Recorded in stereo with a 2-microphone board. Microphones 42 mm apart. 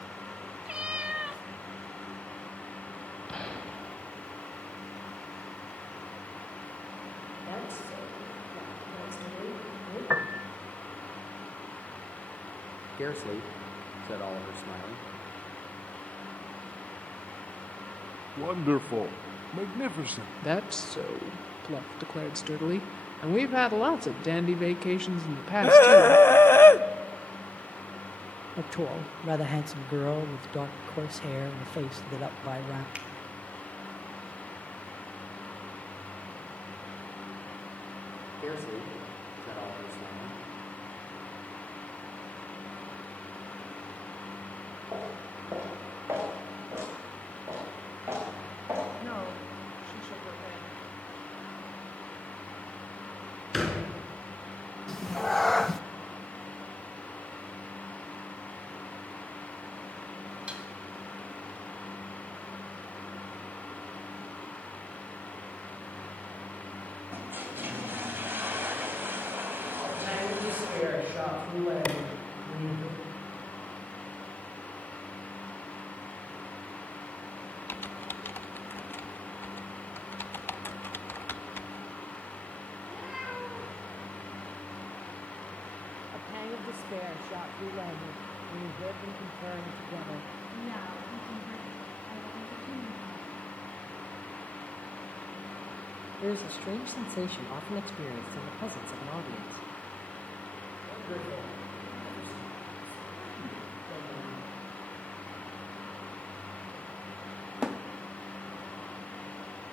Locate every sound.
0.7 s a cat meowing: 25° right (ahead or behind), 1.0 m
3.3 s a gunshot: 25° left (ahead or behind), 5 m
7.4 s a woman speaking: 65° left (ahead or behind), 5.5 m
10.1 s a piano: 45° right (ahead or behind), 0.5 m
13.0 s a man speaking: 55° left (ahead or behind), 1.5 m
18.4 s a man speaking: 40° right (ahead or behind), 0.6 m
20.4 s a woman speaking: 15° left (ahead or behind), 0.9 m
25.6 s a scream: 70° left (ahead or behind), 1.0 m
28.6 s a man speaking: 10° left (ahead or behind), 1.0 m
33.0 s a finger snap: 30° right (ahead or behind), 2 m
38.4 s a man speaking: 75° left (ahead or behind), 4.5 m
44.9 s footsteps: 70° right (ahead or behind), 8 m; by 48.9 s 85° right, 12 m
49.0 s a woman speaking: 25° left (ahead or behind), 3.5 m
53.5 s a thud: 5° left (ahead or behind), 5 m
54.9 s a cat meowing: 15° left (ahead or behind), 0.6 m
60.5 s dishes clattering: 25° right (ahead or behind), 3 m
67.1 s a toilet flushing: 55° right (ahead or behind), 3.5 m
69.8 s a woman speaking: 40° right (ahead or behind), 8 m
71.8 s a clap: 40° left (ahead or behind), 3.5 m
77.7 s typing on a keyboard: 60° left (ahead or behind), 0.7 m
82.8 s a cat meowing: 10° right (ahead or behind), 5.5 m
86.1 s a woman speaking: 60° right (ahead or behind), 0.9 m
90.5 s a woman speaking: 35° left (ahead or behind), 3 m
96.2 s a man speaking: 45° left (ahead or behind), 1.1 m
100.8 s a man speaking: 45° left (ahead or behind), 6 m
107.6 s a thud: 15° right (ahead or behind), 0.9 m